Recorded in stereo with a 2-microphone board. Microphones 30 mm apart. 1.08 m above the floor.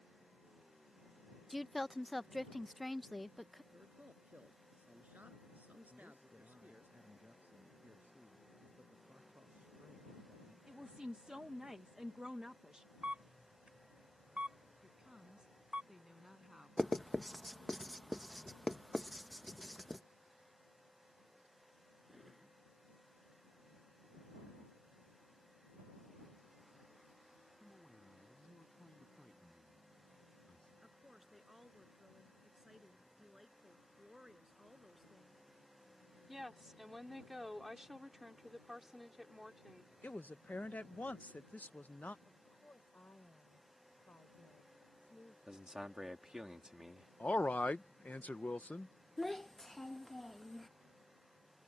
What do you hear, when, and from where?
1.5 s a woman speaking: centre (ahead or behind)
3.7 s a man speaking: 65° right (ahead or behind)
5.9 s a man speaking: 80° right
10.7 s a woman speaking: 30° right (ahead or behind)
13.0 s a camera shutter: 50° right (ahead or behind)
14.8 s a woman speaking: 25° right (ahead or behind)
16.8 s writing: 5° left (ahead or behind)
22.0 s a drawer: 10° right (ahead or behind)
27.6 s a man speaking: 30° left (ahead or behind)
30.8 s a woman speaking: 20° right (ahead or behind)
36.3 s a woman speaking: 15° right (ahead or behind)
40.0 s a woman speaking: 65° left (ahead or behind)
42.2 s a woman speaking: 80° left
45.5 s a man speaking: 30° right (ahead or behind)
47.2 s a man speaking: 55° left (ahead or behind)
49.2 s a child speaking: 15° left (ahead or behind)